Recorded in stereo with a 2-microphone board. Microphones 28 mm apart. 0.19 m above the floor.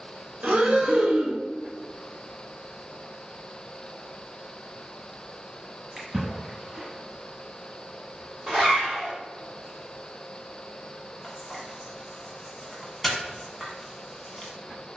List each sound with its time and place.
0.4 s breathing: 70° right (ahead or behind), 0.8 m
6.0 s a splash: 15° right (ahead or behind), 1.2 m
8.5 s a zipper: 15° right (ahead or behind), 1.4 m
11.2 s frying: 5° left (ahead or behind), 0.8 m